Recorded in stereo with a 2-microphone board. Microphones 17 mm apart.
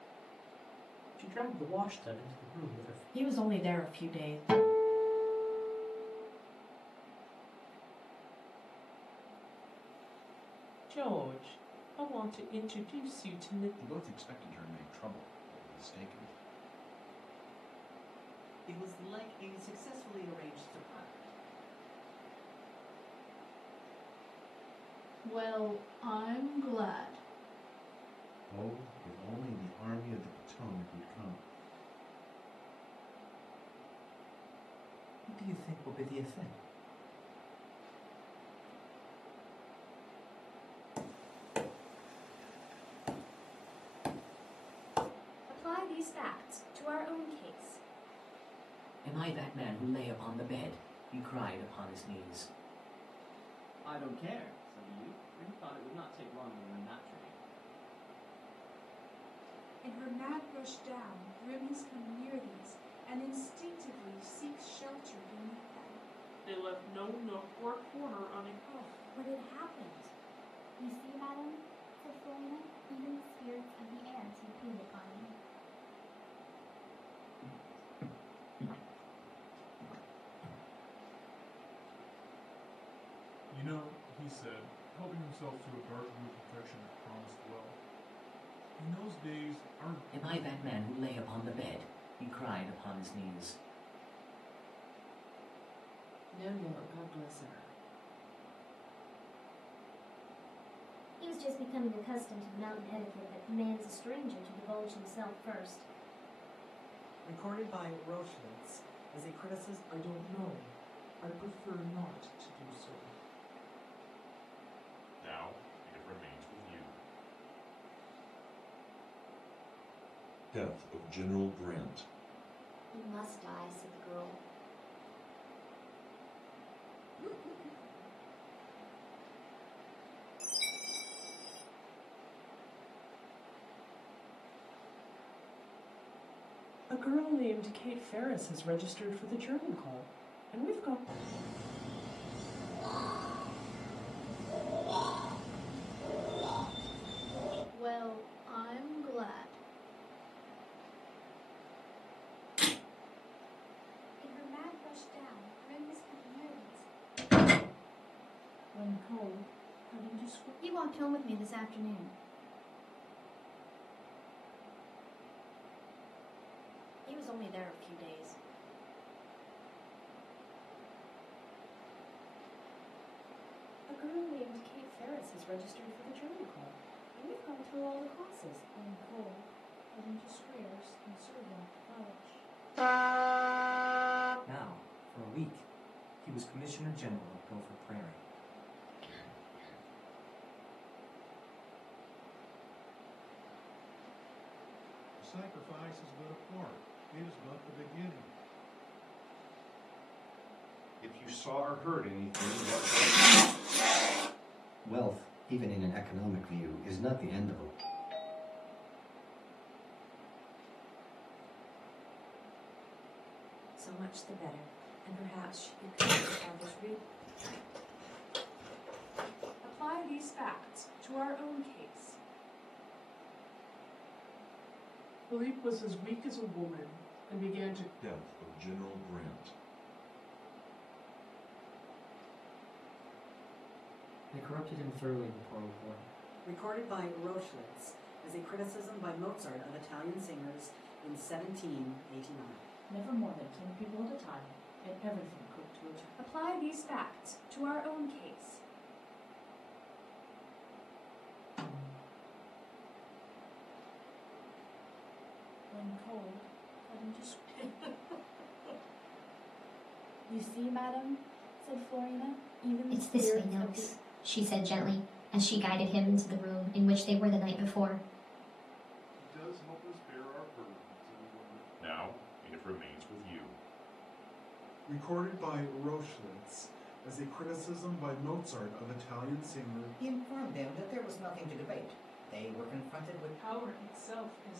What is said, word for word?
She dragged the wash tub into the room with her. He was only there a few days. George, I want to introduce you to Nick. You both expected her to make trouble. You're mistaken. It was like a successfully arranged surprise. Well, I'm glad. Oh, if only the Army of the Potomac would come. What do you think will be the effect? Apply these facts to our own case. Am I that man who lay upon the bed? He cried upon his knees. I don't care, said the youth. We thought it would not take long to learn that trade. In her mad rush down, Grimmies come near these, and instinctively seek shelter beneath them. They left no nook or corner unencumbered. What had happened? You see, madam, said Selena, even the spirits of the air take pity upon you. You know, he said, helping himself to a dark blue confection that promised well. In those days, our... Am I that man who lay upon the bed? He cried upon his knees. No, no, God bless her. He was just becoming accustomed to the mountain etiquette that commands a stranger to divulge himself first. Recorded by Rochlitz as a criticism, I don't know. I prefer not to do so. Now, it remains with you. Death of General Grant. He must die, said the girl. A girl named Kate Ferris has registered for the Journal Call, and we've got... Well, I'm glad. In her mad rush down, Grimmies come near these. When cold, how did you describe? He walked home with me this afternoon. He was only there a few days. A girl named Kate Ferris has registered for the Journal Club, and we've gone through all the classes. When cold, head into squares and serve off college. Now, for a week, he was Commissioner General of Gopher Prairie. The sacrifice is but a part. It is but the beginning. If you saw or heard anything, what... Wealth, even in an economic view, is not the end of it. So much the better, and perhaps you could establish read. Apply these facts to our own case. Philippe was as weak as a woman and began to... Death of General Grant. They corrupted him thoroughly before war. Recorded by Rochlitz as a criticism by Mozart of Italian singers in seventeen eighty-nine. Never more than ten people at a time, and everything cooked to a turn. Apply these facts to our own case. When cold, cut into squares. You see, madam, said Florina, even it's this way, Noakes, she said gently, as she guided him into the room in which they were the night before. It does help us bear our burdens. Now, it remains with you. Recorded by Rochlitz as a criticism by Mozart of Italian singer. He informed them that there was nothing to debate. They were confronted with power itself as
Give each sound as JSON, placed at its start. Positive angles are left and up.
{"t": 1.2, "sound": "a man speaking", "side_deg": -50, "distance_m": 1.9}
{"t": 3.1, "sound": "a woman speaking", "side_deg": 25, "distance_m": 1.9}
{"t": 4.5, "sound": "a guitar", "side_deg": -55, "distance_m": 0.9}
{"t": 10.9, "sound": "a woman speaking", "side_deg": 15, "distance_m": 1.0}
{"t": 13.8, "sound": "a man speaking", "side_deg": 20, "distance_m": 0.9}
{"t": 18.7, "sound": "a man speaking", "side_deg": -45, "distance_m": 2.5}
{"t": 25.2, "sound": "a woman speaking", "side_deg": -40, "distance_m": 1.8}
{"t": 28.5, "sound": "a man speaking", "side_deg": -20, "distance_m": 3.5}
{"t": 35.3, "sound": "a man speaking", "side_deg": -25, "distance_m": 1.5}
{"t": 41.0, "sound": "tapping", "side_deg": -60, "distance_m": 0.6}
{"t": 45.5, "sound": "a woman speaking", "side_deg": -25, "distance_m": 0.9}
{"t": 49.0, "sound": "a man speaking", "side_deg": 0, "distance_m": 2.5}
{"t": 53.8, "sound": "a man speaking", "side_deg": -30, "distance_m": 1.9}
{"t": 59.8, "sound": "a woman speaking", "side_deg": -35, "distance_m": 2.0}
{"t": 66.5, "sound": "a woman speaking", "side_deg": -10, "distance_m": 1.8}
{"t": 68.7, "sound": "a woman speaking", "side_deg": 20, "distance_m": 1.1}
{"t": 70.8, "sound": "a woman speaking", "side_deg": -20, "distance_m": 2.5}
{"t": 77.4, "sound": "footsteps", "side_deg": -5, "distance_m": 1.8}
{"t": 83.5, "sound": "a man speaking", "side_deg": 10, "distance_m": 2.0}
{"t": 90.1, "sound": "a man speaking", "side_deg": -45, "distance_m": 1.5}
{"t": 96.3, "sound": "a woman speaking", "side_deg": 0, "distance_m": 2.0}
{"t": 101.2, "sound": "a woman speaking", "side_deg": -20, "distance_m": 2.5}
{"t": 107.2, "sound": "a man speaking", "side_deg": 35, "distance_m": 1.1}
{"t": 109.9, "sound": "a woman speaking", "side_deg": -40, "distance_m": 2.5}
{"t": 115.2, "sound": "a man speaking", "side_deg": -5, "distance_m": 1.8}
{"t": 120.5, "sound": "a man speaking", "side_deg": 30, "distance_m": 1.4}
{"t": 122.9, "sound": "a woman speaking", "side_deg": -25, "distance_m": 2.5}
{"t": 127.2, "sound": "laughter", "side_deg": -30, "distance_m": 1.2}
{"t": 130.4, "sound": "a chime", "side_deg": -40, "distance_m": 1.3}
{"t": 136.9, "sound": "a woman speaking", "side_deg": -35, "distance_m": 1.1}
{"t": 141.1, "sound": "laughter", "side_deg": 0, "distance_m": 1.7}
{"t": 147.7, "sound": "a woman speaking", "side_deg": -20, "distance_m": 0.9}
{"t": 152.6, "sound": "a camera shutter", "side_deg": -65, "distance_m": 1.9}
{"t": 154.2, "sound": "a woman speaking", "side_deg": 45, "distance_m": 1.2}
{"t": 157.2, "sound": "a door slam", "side_deg": 25, "distance_m": 2.5}
{"t": 158.7, "sound": "a woman speaking", "side_deg": -35, "distance_m": 1.9}
{"t": 160.6, "sound": "a woman speaking", "side_deg": -15, "distance_m": 0.9}
{"t": 167.1, "sound": "a woman speaking", "side_deg": -20, "distance_m": 0.9}
{"t": 173.9, "sound": "a woman speaking", "side_deg": 20, "distance_m": 1.3}
{"t": 178.8, "sound": "a woman speaking", "side_deg": -45, "distance_m": 1.7}
{"t": 182.8, "sound": "a trumpet", "side_deg": -30, "distance_m": 0.5}
{"t": 184.5, "sound": "a man speaking", "side_deg": -20, "distance_m": 1.9}
{"t": 188.8, "sound": "whispering", "side_deg": -25, "distance_m": 1.4}
{"t": 195.2, "sound": "a man speaking", "side_deg": -15, "distance_m": 3.0}
{"t": 201.0, "sound": "a man speaking", "side_deg": -45, "distance_m": 2.0}
{"t": 202.3, "sound": "chopping", "side_deg": -35, "distance_m": 2.5}
{"t": 204.8, "sound": "a man speaking", "side_deg": -25, "distance_m": 1.7}
{"t": 207.8, "sound": "a doorbell", "side_deg": -15, "distance_m": 3.0}
{"t": 213.8, "sound": "a woman speaking", "side_deg": 20, "distance_m": 1.5}
{"t": 216.0, "sound": "chewing", "side_deg": -45, "distance_m": 2.5}
{"t": 219.6, "sound": "a woman speaking", "side_deg": 10, "distance_m": 1.8}
{"t": 225.3, "sound": "a woman speaking", "side_deg": -40, "distance_m": 1.3}
{"t": 228.0, "sound": "a man speaking", "side_deg": -50, "distance_m": 2.5}
{"t": 234.3, "sound": "a man speaking", "side_deg": 10, "distance_m": 2.5}
{"t": 236.4, "sound": "a man speaking", "side_deg": -5, "distance_m": 2.5}
{"t": 242.9, "sound": "a woman speaking", "side_deg": -25, "distance_m": 2.5}
{"t": 246.2, "sound": "a woman speaking", "side_deg": 15, "distance_m": 1.2}
{"t": 251.6, "sound": "a snare drum", "side_deg": -5, "distance_m": 1.7}
{"t": 255.7, "sound": "a woman speaking", "side_deg": -10, "distance_m": 0.9}
{"t": 257.5, "sound": "a giggle", "side_deg": 45, "distance_m": 0.9}
{"t": 260.3, "sound": "a woman speaking", "side_deg": -35, "distance_m": 1.3}
{"t": 262.9, "sound": "a woman speaking", "side_deg": -40, "distance_m": 2.0}
{"t": 269.2, "sound": "a man speaking", "side_deg": -45, "distance_m": 2.0}
{"t": 271.8, "sound": "a man speaking", "side_deg": 10, "distance_m": 1.1}
{"t": 274.9, "sound": "a man speaking", "side_deg": -5, "distance_m": 2.5}
{"t": 280.0, "sound": "a man speaking", "side_deg": -5, "distance_m": 1.3}
{"t": 283.4, "sound": "a woman speaking", "side_deg": -45, "distance_m": 2.0}